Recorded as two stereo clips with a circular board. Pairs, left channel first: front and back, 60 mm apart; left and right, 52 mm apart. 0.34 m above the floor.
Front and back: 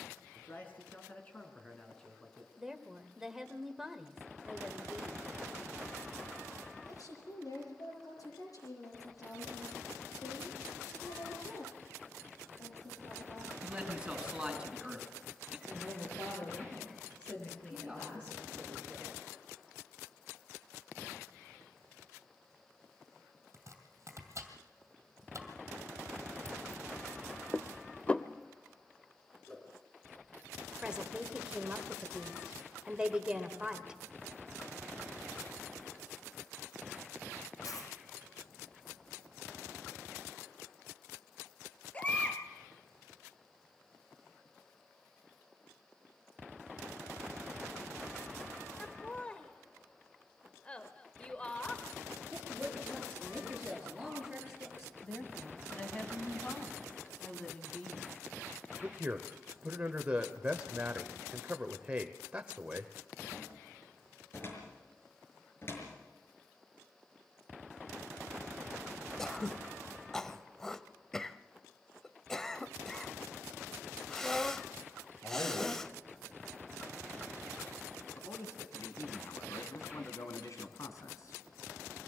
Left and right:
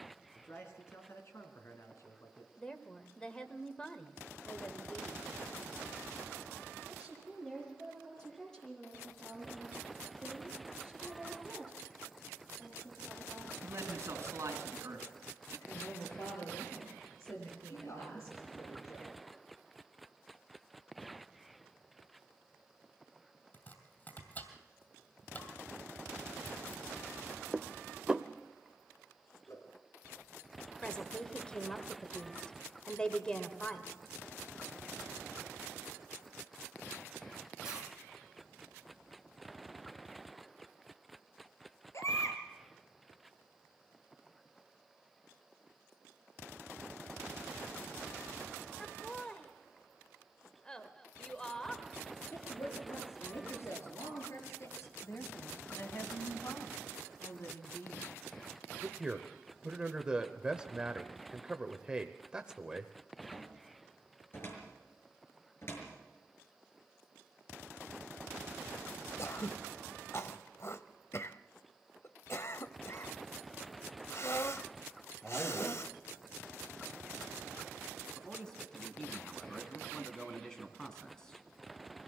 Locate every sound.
0.3 s a man speaking: 50° left, 4 m; by 2.5 s 85° left, 3.5 m
2.6 s a woman speaking: 115° left, 1.3 m
6.9 s a woman speaking: 10° left, 8 m
13.6 s a man speaking: 105° right, 3.5 m
15.7 s a woman speaking: 65° left, 7.5 m
17.7 s a woman speaking: 100° left, 9.5 m
23.5 s chopping: 140° left, 2.5 m
27.5 s dishes clattering: 30° right, 0.7 m
29.5 s a whoosh: 80° left, 3.5 m
30.8 s a woman speaking: 130° left, 1.3 m
37.6 s a dropped coin: 10° right, 4 m
41.9 s a baby crying: 65° left, 3 m
48.8 s laughter: 35° left, 0.9 m
52.3 s a woman speaking: 100° left, 7 m
55.0 s a woman speaking: 65° left, 2 m
58.8 s a man speaking: 145° right, 0.9 m
63.3 s a cupboard door: 50° left, 6 m
69.2 s throat clearing: 80° left, 0.6 m
75.2 s a man speaking: 20° left, 7 m
78.2 s a man speaking: 10° left, 2.5 m